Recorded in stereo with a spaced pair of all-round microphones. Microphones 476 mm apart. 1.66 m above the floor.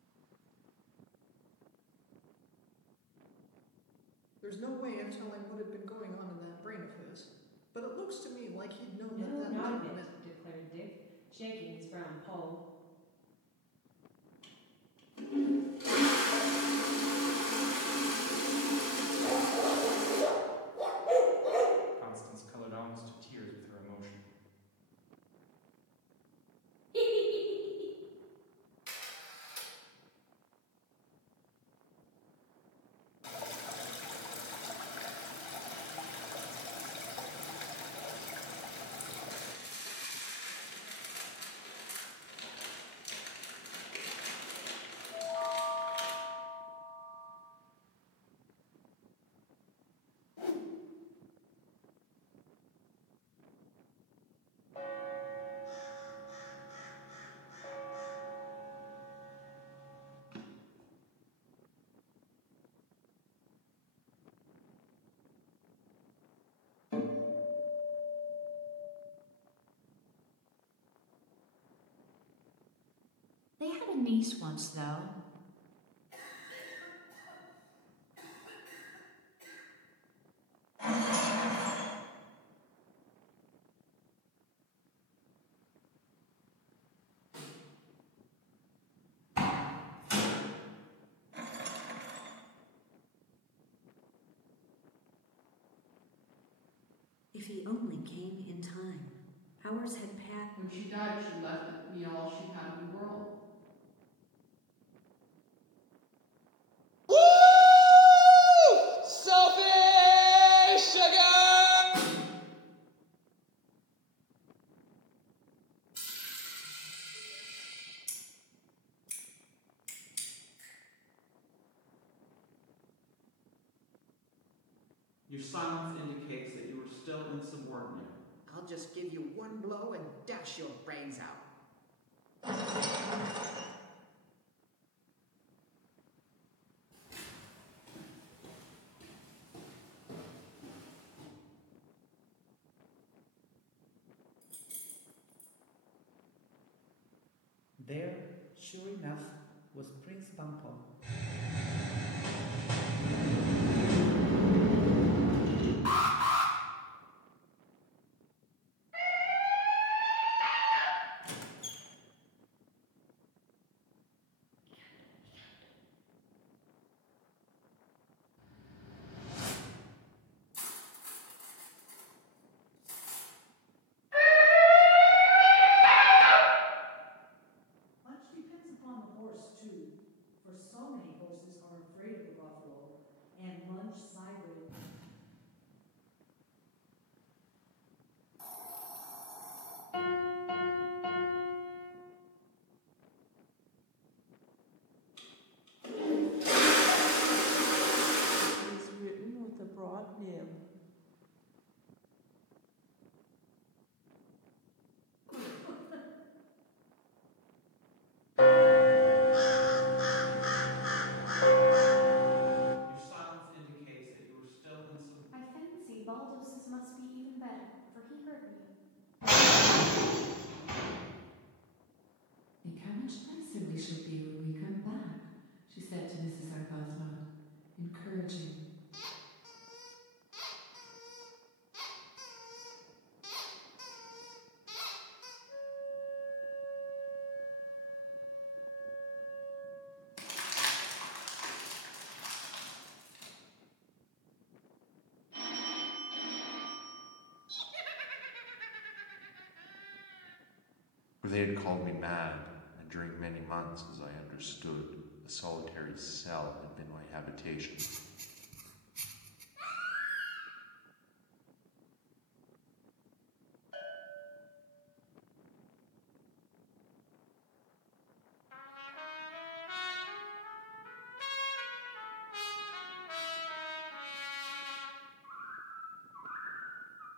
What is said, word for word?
There's no way of telling what had been going on in that brain of his, but it looks to me like he'd known no, that that not a bit, declared Dick, shaking his brown poll. Constance colored almost to tears with her emotion. They had a niece once, though. If he only came in time. Hours had passed. When she died, she left me all she had in the world. Your silence indicates that you are still insubordinate. I'll just give you one blow and dash your brains out. There, sure enough, was Prince Bumpo. We should be when we come back, she said to Missus Arbuthnot, encouraging. They had called me mad. During many months, as I understood, a solitary cell had been my habitation.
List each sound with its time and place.
4.4 s a woman speaking: 20° left (ahead or behind), 1.1 m
9.1 s a woman speaking: 15° left (ahead or behind), 1.4 m
14.4 s a toilet flushing: 40° left (ahead or behind), 1.2 m
19.2 s a dog barking: centre (ahead or behind), 1.7 m
22.0 s a man speaking: 75° left (ahead or behind), 1.5 m
26.9 s a giggle: 10° right (ahead or behind), 2.5 m
28.9 s a camera shutter: 35° left (ahead or behind), 2.5 m
33.2 s dripping: 70° left (ahead or behind), 0.7 m
39.3 s dishes clattering: 20° left (ahead or behind), 1.1 m
45.1 s a chime: 15° left (ahead or behind), 4 m
50.4 s a whoosh: 70° left (ahead or behind), 0.7 m
54.8 s a bell: 15° left (ahead or behind), 0.9 m
60.3 s a drawer: 35° right (ahead or behind), 0.9 m
66.9 s a guitar: 60° left (ahead or behind), 1.8 m
73.6 s a woman speaking: 35° right (ahead or behind), 0.7 m
76.1 s a cough: 85° left, 4 m
80.8 s a rattle: 60° left (ahead or behind), 3 m
87.3 s a snare drum: 85° left, 3.5 m
89.4 s a door slam: 35° left (ahead or behind), 3 m
91.3 s a rattle: 25° right (ahead or behind), 0.6 m
97.3 s a woman speaking: 25° left (ahead or behind), 0.8 m
100.6 s a woman speaking: 20° right (ahead or behind), 2.5 m
107.1 s a shout: 10° right (ahead or behind), 0.5 m
111.9 s a snare drum: 45° left (ahead or behind), 4 m
116.0 s a dropped coin: 30° right (ahead or behind), 2.5 m
118.1 s scissors: 40° left (ahead or behind), 2 m
120.6 s a finger snap: 50° left (ahead or behind), 3.5 m
125.3 s a woman speaking: 35° left (ahead or behind), 1.1 m
128.5 s a man speaking: 25° right (ahead or behind), 0.7 m
132.4 s a rattle: 10° right (ahead or behind), 0.7 m
136.9 s footsteps: 10° right (ahead or behind), 1.7 m; by 141.2 s 25° left (ahead or behind), 4.5 m
144.4 s keys jangling: 25° right (ahead or behind), 1.5 m
147.8 s a man speaking: 15° left (ahead or behind), 1.1 m
151.0 s a hiss: 5° left (ahead or behind), 4 m
153.0 s a sliding door: 25° right (ahead or behind), 1.5 m
155.8 s an alarm: 30° left (ahead or behind), 1.1 m
158.9 s a scream: 20° right (ahead or behind), 1.2 m
161.2 s a squeak: 40° left (ahead or behind), 0.8 m
164.7 s whispering: 35° right (ahead or behind), 3 m
168.4 s a whoosh: 70° left (ahead or behind), 0.9 m
170.5 s cutlery clinking: 50° left (ahead or behind), 1.2 m
174.1 s a scream: 55° left (ahead or behind), 2 m
178.0 s a woman speaking: 40° left (ahead or behind), 2 m
184.7 s an explosion: 5° right (ahead or behind), 0.7 m
188.4 s a hiss: centre (ahead or behind), 1.3 m
189.9 s a piano: 75° left (ahead or behind), 1.4 m
195.2 s a toilet flushing: 35° left (ahead or behind), 2 m
198.6 s a woman speaking: 5° right (ahead or behind), 0.8 m
205.3 s a giggle: 60° left (ahead or behind), 1.7 m
208.4 s a bell: 30° left (ahead or behind), 0.5 m
212.9 s a woman speaking: 55° left (ahead or behind), 3 m
215.3 s a woman speaking: 60° left (ahead or behind), 1.2 m
219.2 s breaking glass: 45° left (ahead or behind), 2.5 m
222.6 s a woman speaking: 40° left (ahead or behind), 1.8 m
228.9 s a squeak: 40° left (ahead or behind), 0.8 m
235.5 s a flute: 30° left (ahead or behind), 0.8 m
240.2 s crumpling: 50° left (ahead or behind), 1.4 m
245.3 s a phone ringing: 55° left (ahead or behind), 1.3 m
247.5 s laughter: 35° right (ahead or behind), 0.6 m
251.2 s a man speaking: 55° left (ahead or behind), 0.7 m
257.8 s writing: 40° right (ahead or behind), 0.5 m
259.6 s a baby crying: 75° left (ahead or behind), 1.8 m
263.7 s a bell: 40° left (ahead or behind), 1.7 m
268.5 s a trumpet: 70° left (ahead or behind), 0.8 m
275.2 s a bird: 40° left (ahead or behind), 2.5 m